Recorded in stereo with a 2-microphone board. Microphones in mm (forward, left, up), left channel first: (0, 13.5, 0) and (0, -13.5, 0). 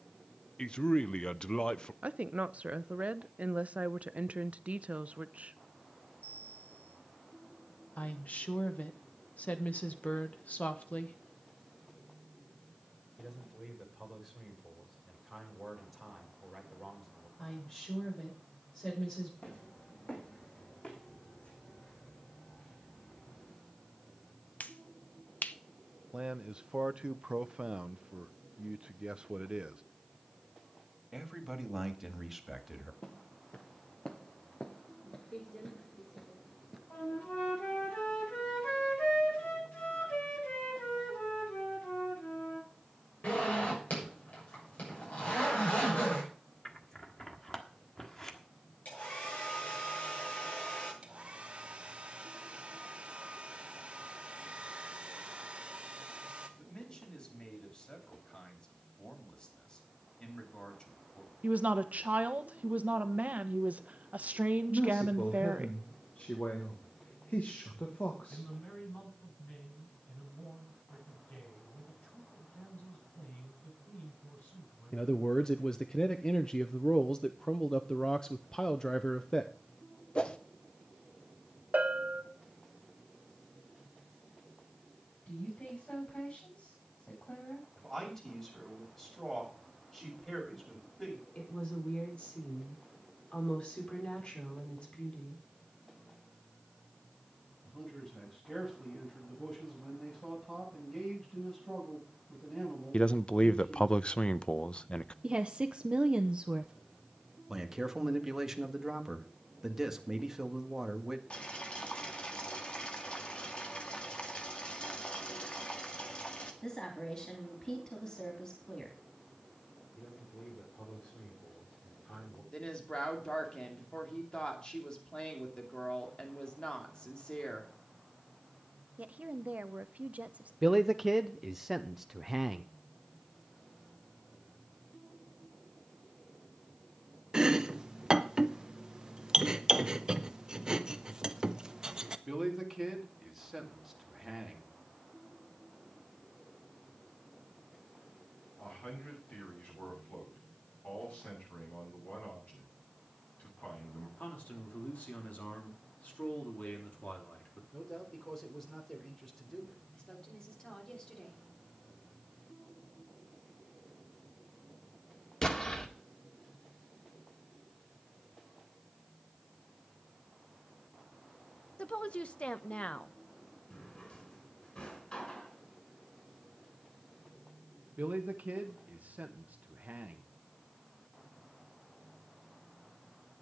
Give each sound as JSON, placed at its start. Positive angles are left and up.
{"t": 0.6, "sound": "a man speaking", "side_deg": 35, "distance_m": 0.6}
{"t": 2.0, "sound": "a woman speaking", "side_deg": -60, "distance_m": 0.5}
{"t": 6.2, "sound": "a bell", "side_deg": 55, "distance_m": 2.5}
{"t": 8.0, "sound": "a woman speaking", "side_deg": 60, "distance_m": 1.2}
{"t": 13.2, "sound": "a man speaking", "side_deg": 5, "distance_m": 5.5}
{"t": 17.4, "sound": "a woman speaking", "side_deg": 30, "distance_m": 5.5}
{"t": 19.4, "sound": "footsteps", "side_deg": 60, "distance_m": 4.0}
{"t": 24.6, "sound": "a finger snap", "side_deg": 75, "distance_m": 0.7}
{"t": 26.1, "sound": "a man speaking", "side_deg": -40, "distance_m": 0.6}
{"t": 31.1, "sound": "a man speaking", "side_deg": -5, "distance_m": 1.7}
{"t": 33.0, "sound": "footsteps", "side_deg": 45, "distance_m": 2.0}
{"t": 36.9, "sound": "a flute", "side_deg": 85, "distance_m": 9.0}
{"t": 43.2, "sound": "a zipper", "side_deg": 85, "distance_m": 7.0}
{"t": 46.6, "sound": "scissors", "side_deg": 20, "distance_m": 1.5}
{"t": 48.9, "sound": "a hair dryer", "side_deg": 85, "distance_m": 8.5}
{"t": 51.0, "sound": "a hair dryer", "side_deg": -45, "distance_m": 2.0}
{"t": 56.6, "sound": "a man speaking", "side_deg": 35, "distance_m": 3.5}
{"t": 61.4, "sound": "a woman speaking", "side_deg": -65, "distance_m": 1.2}
{"t": 64.7, "sound": "a man speaking", "side_deg": 70, "distance_m": 1.8}
{"t": 68.3, "sound": "a man speaking", "side_deg": 80, "distance_m": 9.5}
{"t": 74.9, "sound": "a man speaking", "side_deg": 25, "distance_m": 0.6}
{"t": 80.2, "sound": "a whoosh", "side_deg": 40, "distance_m": 0.9}
{"t": 81.7, "sound": "a bell", "side_deg": -70, "distance_m": 1.9}
{"t": 85.2, "sound": "a woman speaking", "side_deg": 50, "distance_m": 6.5}
{"t": 87.8, "sound": "a man speaking", "side_deg": 15, "distance_m": 7.0}
{"t": 91.3, "sound": "a woman speaking", "side_deg": 40, "distance_m": 4.5}
{"t": 97.6, "sound": "a man speaking", "side_deg": 25, "distance_m": 6.0}
{"t": 102.9, "sound": "a man speaking", "side_deg": 40, "distance_m": 0.6}
{"t": 105.2, "sound": "a woman speaking", "side_deg": -40, "distance_m": 0.7}
{"t": 107.5, "sound": "a man speaking", "side_deg": -15, "distance_m": 1.7}
{"t": 111.3, "sound": "boiling", "side_deg": 40, "distance_m": 1.8}
{"t": 116.6, "sound": "a woman speaking", "side_deg": 30, "distance_m": 3.0}
{"t": 120.0, "sound": "a man speaking", "side_deg": 60, "distance_m": 4.0}
{"t": 122.5, "sound": "a woman speaking", "side_deg": 35, "distance_m": 2.5}
{"t": 129.0, "sound": "a woman speaking", "side_deg": -65, "distance_m": 0.8}
{"t": 130.6, "sound": "a man speaking", "side_deg": -5, "distance_m": 0.5}
{"t": 137.3, "sound": "chopping", "side_deg": -25, "distance_m": 0.7}
{"t": 142.3, "sound": "a man speaking", "side_deg": -10, "distance_m": 2.5}
{"t": 148.6, "sound": "a man speaking", "side_deg": 75, "distance_m": 9.5}
{"t": 154.2, "sound": "a man speaking", "side_deg": 80, "distance_m": 3.5}
{"t": 157.7, "sound": "a man speaking", "side_deg": 15, "distance_m": 3.5}
{"t": 159.9, "sound": "a woman speaking", "side_deg": 30, "distance_m": 3.5}
{"t": 165.4, "sound": "an explosion", "side_deg": 35, "distance_m": 1.8}
{"t": 171.8, "sound": "a woman speaking", "side_deg": 45, "distance_m": 0.7}
{"t": 173.7, "sound": "a drawer", "side_deg": 45, "distance_m": 4.5}
{"t": 178.0, "sound": "a man speaking", "side_deg": -80, "distance_m": 1.2}